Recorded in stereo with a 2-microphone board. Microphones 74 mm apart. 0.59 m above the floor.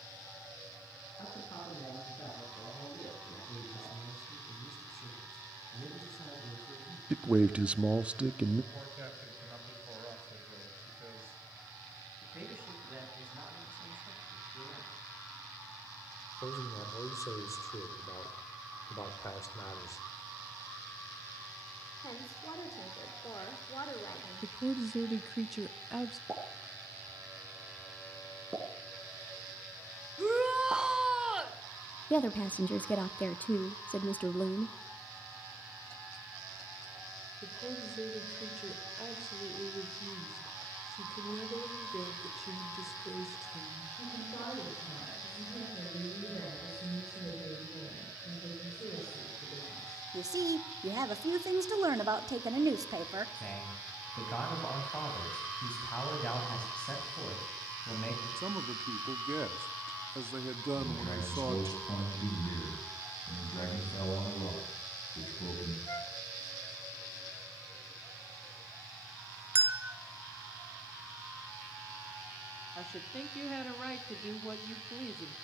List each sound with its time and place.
1.2 s a man speaking: 80° left, 7 m
3.3 s a man speaking: 5° left (ahead or behind), 6 m
7.1 s a man speaking: 15° right (ahead or behind), 0.5 m
8.7 s a man speaking: 35° right (ahead or behind), 3.5 m
12.2 s a man speaking: 25° right (ahead or behind), 5.5 m
16.4 s a man speaking: 50° left (ahead or behind), 2.5 m
22.0 s a woman speaking: 55° left (ahead or behind), 1.8 m
24.4 s a woman speaking: 5° right (ahead or behind), 0.6 m
26.3 s a pop: 30° right (ahead or behind), 2.5 m
30.2 s a shout: 10° right (ahead or behind), 1.7 m
32.1 s a woman speaking: 20° left (ahead or behind), 0.7 m
37.4 s a woman speaking: 5° right (ahead or behind), 2.5 m
44.0 s a woman speaking: 60° left (ahead or behind), 8 m
50.1 s a woman speaking: 55° right (ahead or behind), 0.9 m
53.4 s a man speaking: 15° left (ahead or behind), 5 m
58.4 s a man speaking: 35° right (ahead or behind), 0.8 m
60.8 s a man speaking: 75° left (ahead or behind), 6 m
65.9 s a flute: 50° left (ahead or behind), 1.1 m
69.5 s a bell: 30° right (ahead or behind), 0.9 m
72.8 s a woman speaking: 5° left (ahead or behind), 1.3 m